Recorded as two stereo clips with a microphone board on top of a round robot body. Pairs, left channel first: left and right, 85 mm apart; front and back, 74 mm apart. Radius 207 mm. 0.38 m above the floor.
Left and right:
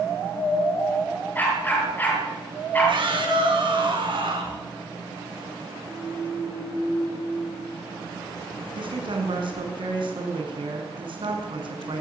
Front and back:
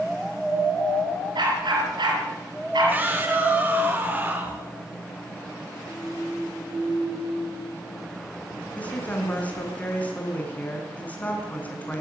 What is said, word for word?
You sit and brush up very slowly here and stop once or twice.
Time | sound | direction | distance
1.4 | a dog barking | 160° left | 6 m
2.9 | a shout | 110° right | 5.5 m
8.8 | a woman speaking | 70° right | 5.5 m